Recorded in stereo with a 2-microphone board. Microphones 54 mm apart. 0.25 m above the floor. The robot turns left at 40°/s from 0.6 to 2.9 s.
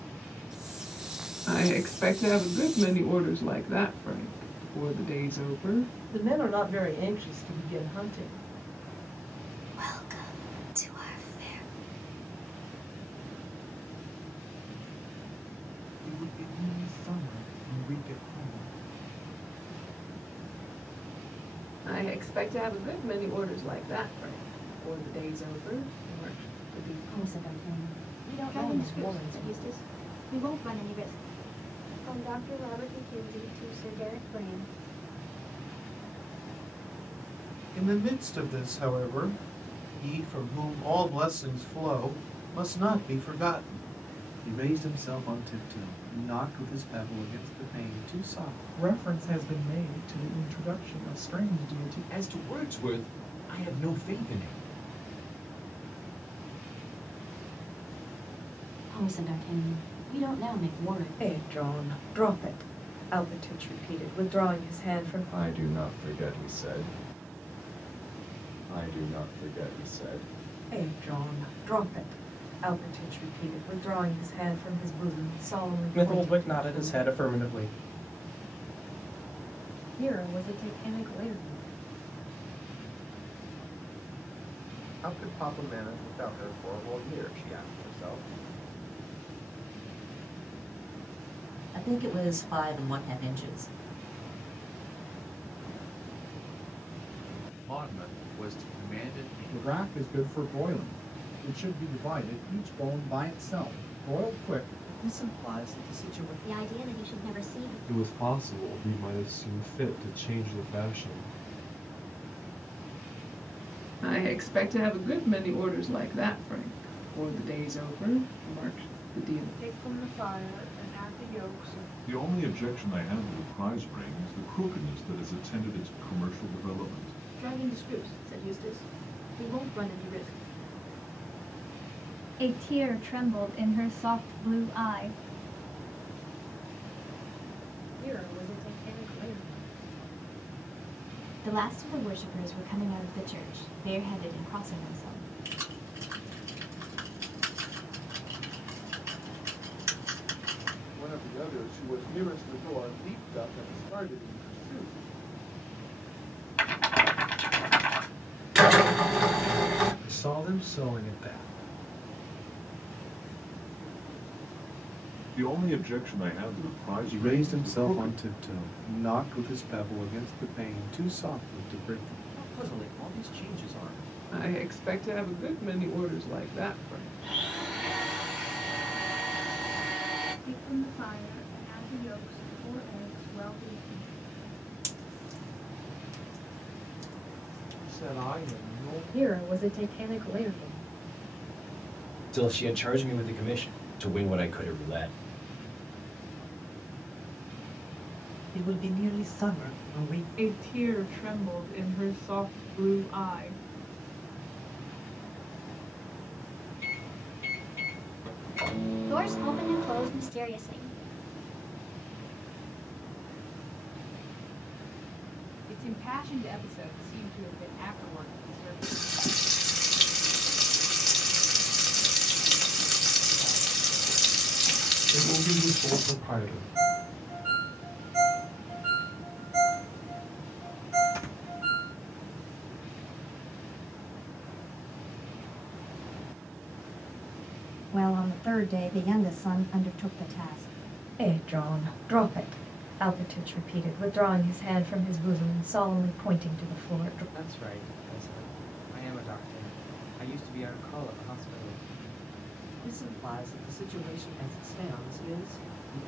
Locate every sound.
1.5 s a woman speaking: 175° left, 1.1 m; by 5.9 s 115° left, 1.1 m
6.1 s a woman speaking: 50° right (ahead or behind), 1.5 m
9.8 s whispering: 55° right (ahead or behind), 1.7 m
16.1 s a man speaking: 40° right (ahead or behind), 2.5 m
21.9 s a woman speaking: 35° right (ahead or behind), 2 m
27.1 s a woman speaking: 30° left (ahead or behind), 1.3 m
28.5 s a woman speaking: 25° right (ahead or behind), 1.9 m
32.1 s a woman speaking: 35° right (ahead or behind), 1.9 m
37.8 s a man speaking: 25° right (ahead or behind), 1.7 m
44.4 s a man speaking: 40° right (ahead or behind), 1.2 m
48.8 s a woman speaking: 20° right (ahead or behind), 1.0 m
52.1 s a man speaking: 25° left (ahead or behind), 1.0 m
58.9 s a woman speaking: 10° right (ahead or behind), 1.8 m
61.2 s a woman speaking: 20° left (ahead or behind), 0.9 m
65.3 s a man speaking: 25° right (ahead or behind), 1.0 m
68.7 s a man speaking: 45° right (ahead or behind), 1.5 m
70.7 s a woman speaking: 55° right (ahead or behind), 2 m
75.9 s a man speaking: 20° left (ahead or behind), 1.0 m
80.0 s a woman speaking: 25° left (ahead or behind), 1.2 m
85.0 s a man speaking: 15° right (ahead or behind), 0.9 m
91.7 s a woman speaking: 50° right (ahead or behind), 2.5 m
97.7 s a man speaking: 5° left (ahead or behind), 1.0 m
99.5 s a man speaking: 5° right (ahead or behind), 1.3 m
105.0 s a man speaking: 15° right (ahead or behind), 1.0 m
106.4 s a woman speaking: 30° right (ahead or behind), 1.3 m
107.9 s a man speaking: 25° left (ahead or behind), 1.3 m
114.0 s a woman speaking: centre (ahead or behind), 1.6 m
119.6 s a woman speaking: 20° right (ahead or behind), 1.1 m
122.1 s a man speaking: 10° left (ahead or behind), 1.2 m
127.4 s a woman speaking: 55° right (ahead or behind), 2 m
132.4 s a woman speaking: 55° right (ahead or behind), 1.6 m
138.0 s a woman speaking: 30° right (ahead or behind), 1.9 m
141.4 s a woman speaking: 50° right (ahead or behind), 2.5 m
145.4 s keys jangling: 60° right (ahead or behind), 2 m
150.9 s a man speaking: 10° left (ahead or behind), 0.9 m
156.6 s a rattle: 20° left (ahead or behind), 1.0 m
158.6 s a drill: 10° right (ahead or behind), 1.5 m
160.0 s a man speaking: 25° left (ahead or behind), 1.2 m
165.4 s a man speaking: 40° right (ahead or behind), 1.4 m
167.1 s a man speaking: 30° right (ahead or behind), 1.2 m
172.4 s a man speaking: 20° right (ahead or behind), 1.1 m
174.3 s a woman speaking: 5° right (ahead or behind), 1.0 m
177.2 s a blender: 5° right (ahead or behind), 1.9 m
180.4 s a woman speaking: 35° left (ahead or behind), 1.6 m
184.8 s a pop: 70° right (ahead or behind), 1.2 m
187.8 s a man speaking: 10° left (ahead or behind), 1.4 m
189.1 s a woman speaking: 25° right (ahead or behind), 1.8 m
192.3 s a man speaking: 10° left (ahead or behind), 1.2 m
198.5 s a man speaking: 5° left (ahead or behind), 1.2 m
200.4 s a woman speaking: 30° right (ahead or behind), 1.5 m
206.8 s a microwave: 55° right (ahead or behind), 2.0 m
209.1 s a woman speaking: 10° right (ahead or behind), 0.9 m
215.7 s a woman speaking: 25° right (ahead or behind), 1.5 m
218.8 s frying: centre (ahead or behind), 1.0 m
225.1 s a man speaking: 40° right (ahead or behind), 1.8 m
226.8 s a ringtone: 65° right (ahead or behind), 1.8 m
231.2 s snoring: 60° right (ahead or behind), 1.3 m
237.9 s a woman speaking: 10° left (ahead or behind), 1.2 m
241.2 s a woman speaking: 25° right (ahead or behind), 1.1 m
247.3 s a man speaking: 20° left (ahead or behind), 0.9 m
252.8 s a man speaking: 35° right (ahead or behind), 2.0 m